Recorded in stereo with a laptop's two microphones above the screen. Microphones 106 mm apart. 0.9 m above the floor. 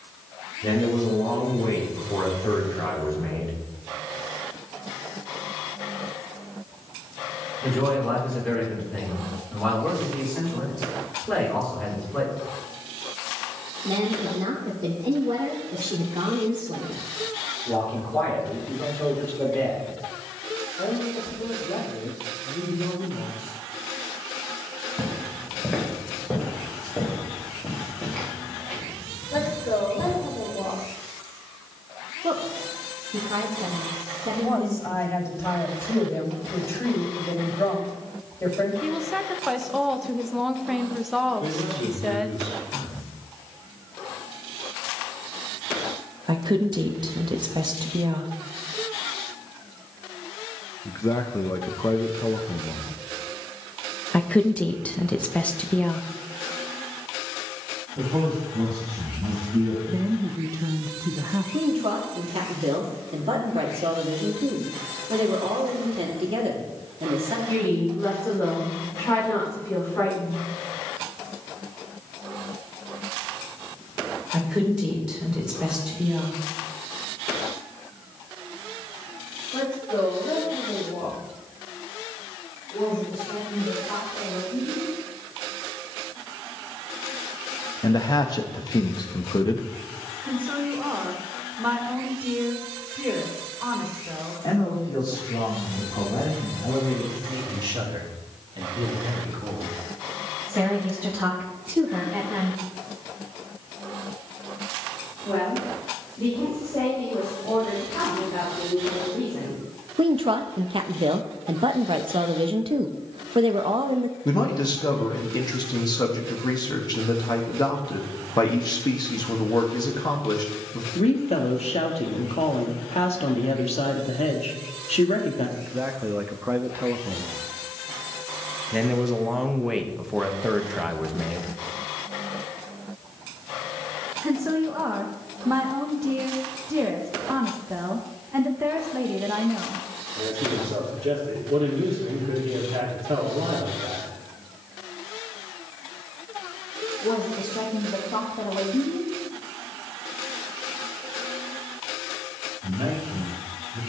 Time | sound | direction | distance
0.6 | a man speaking | 50° left (ahead or behind) | 3 m
7.6 | a man speaking | 10° left (ahead or behind) | 3 m
13.8 | a woman speaking | 60° right (ahead or behind) | 2 m
17.7 | a man speaking | 20° left (ahead or behind) | 3 m
20.8 | a man speaking | 70° left (ahead or behind) | 1.7 m
25.0 | footsteps | 5° right (ahead or behind) | 4 m
29.3 | a woman speaking | 55° left (ahead or behind) | 4 m
32.2 | a woman speaking | 50° right (ahead or behind) | 1.5 m
34.4 | a woman speaking | 30° left (ahead or behind) | 5 m
38.8 | a woman speaking | centre (ahead or behind) | 0.6 m
41.4 | a man speaking | 75° left (ahead or behind) | 2.5 m
46.3 | a woman speaking | 45° right (ahead or behind) | 1.1 m
50.9 | a man speaking | 30° left (ahead or behind) | 0.6 m
54.1 | a woman speaking | 15° left (ahead or behind) | 0.5 m
58.0 | a man speaking | 45° right (ahead or behind) | 2.5 m
59.9 | a woman speaking | 30° right (ahead or behind) | 0.7 m
61.5 | a woman speaking | 65° right (ahead or behind) | 2 m
67.5 | a woman speaking | 25° left (ahead or behind) | 2.5 m
74.3 | a woman speaking | 10° right (ahead or behind) | 2.5 m
79.5 | a woman speaking | 50° left (ahead or behind) | 5.5 m
82.7 | a woman speaking | 65° left (ahead or behind) | 4 m
87.8 | a man speaking | 40° left (ahead or behind) | 1.0 m
90.2 | a woman speaking | 20° right (ahead or behind) | 3 m
94.4 | a man speaking | 45° left (ahead or behind) | 3 m
97.3 | a man speaking | 45° right (ahead or behind) | 1.7 m
100.5 | a woman speaking | 20° right (ahead or behind) | 1.6 m
105.2 | a woman speaking | 35° left (ahead or behind) | 4.5 m
110.0 | a woman speaking | 55° right (ahead or behind) | 0.5 m
114.2 | a man speaking | 40° left (ahead or behind) | 1.5 m
121.0 | a woman speaking | 80° left | 1.2 m
125.6 | a man speaking | 20° right (ahead or behind) | 1.0 m
128.7 | a man speaking | 5° right (ahead or behind) | 1.0 m
134.2 | a woman speaking | 25° right (ahead or behind) | 0.8 m
140.2 | a man speaking | 75° right (ahead or behind) | 2.0 m
147.0 | a woman speaking | 50° left (ahead or behind) | 1.4 m
152.6 | a man speaking | 60° right (ahead or behind) | 3.5 m